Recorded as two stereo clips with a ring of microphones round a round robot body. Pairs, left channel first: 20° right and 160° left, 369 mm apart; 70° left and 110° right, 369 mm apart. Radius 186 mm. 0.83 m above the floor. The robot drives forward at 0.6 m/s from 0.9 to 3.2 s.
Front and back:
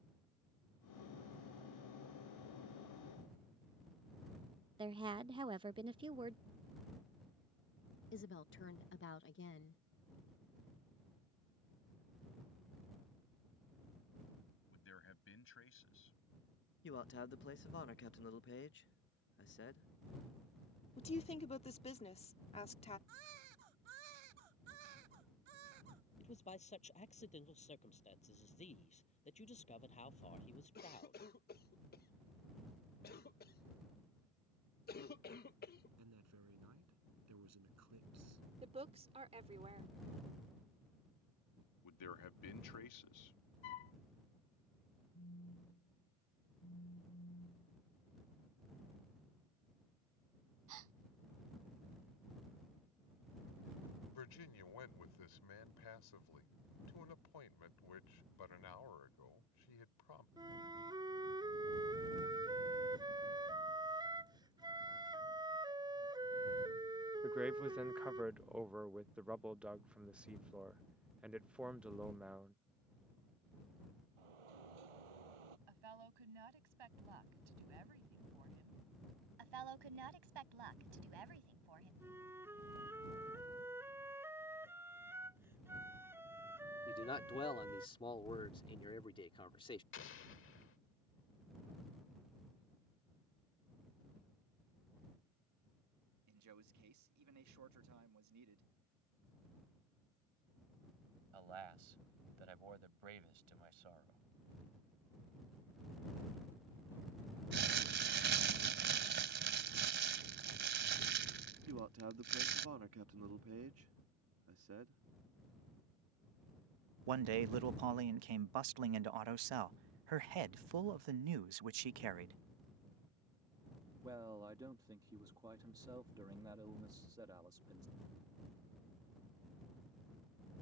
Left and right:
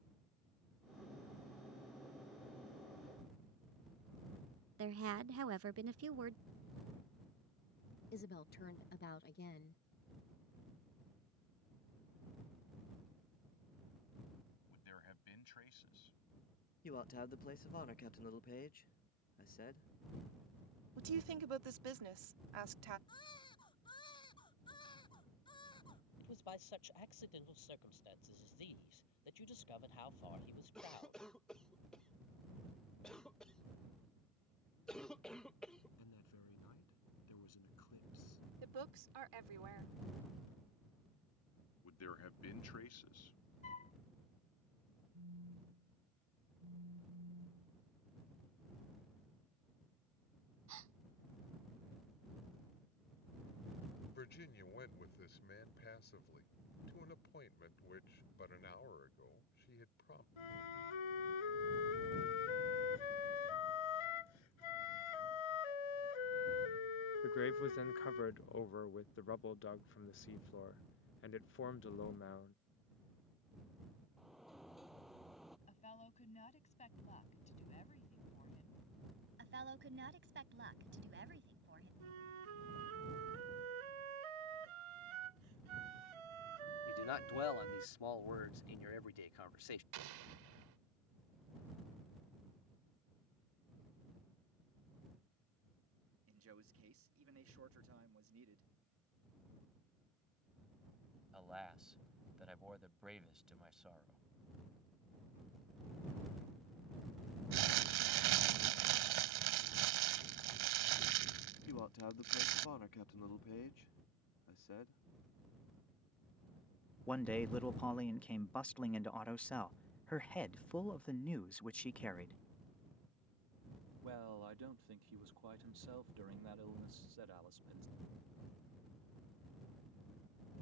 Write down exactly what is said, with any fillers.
There had, however, been a few words. Isabel turned about again. Would there have been traces? You ought to have the place of honor, Captain Littlepage, I said. What do you think about this business? Asked Tat. It was by such accidental circumstances as these that you discovered how far he was proud. And that very night, there was an eclipse. The books are everywhere. Would there have been traces? Virginia went with this man passively to an appointment which, but an hour ago, she had promised. The grave was then covered over with the rubble dug from the seafloor, and it formed a low mound. A fellow could not expect luck to do everything for him. A fellow could not expect luck to do everything for him. You do not dwell on these small words in your everyday conversation. In Joe's case, even a shorter time was needed. Alas, that I bore the bravest to my sorrow. You ought to have the place of honor, Captain Littlepage, I said. One day, little Pauline came bustling into Otto's cell, her head full of the news which she carried. Well, I don't think he was quite himself during that illness, said Alice Pinson.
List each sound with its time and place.
4.8 s a woman speaking: 130° right
8.1 s a woman speaking: 15° left
14.7 s a man speaking: 35° left
16.8 s a man speaking: 15° left
21.0 s a woman speaking: 95° right
23.1 s a baby crying: 145° left
26.2 s a man speaking: 50° left
30.8 s a cough: 20° right
36.0 s a man speaking: 110° left
38.6 s a woman speaking: 130° right
41.8 s a man speaking: 15° left
43.6 s a flute: 5° right
45.1 s a phone buzzing: 85° right
50.7 s a gasp: 160° right
54.1 s a man speaking: 5° left
60.4 s a flute: 80° left
67.2 s a man speaking: 75° left
74.2 s a sliding door: 160° left
75.7 s a woman speaking: 140° left
79.4 s a woman speaking: 175° right
82.0 s a flute: 120° right
86.9 s a man speaking: 55° left
89.9 s an explosion: 80° right
96.3 s a man speaking: 165° right
101.3 s a man speaking: 160° left
107.5 s crumpling: 140° right
111.7 s a man speaking: 105° left
117.1 s a man speaking: 155° left
124.0 s a man speaking: 125° right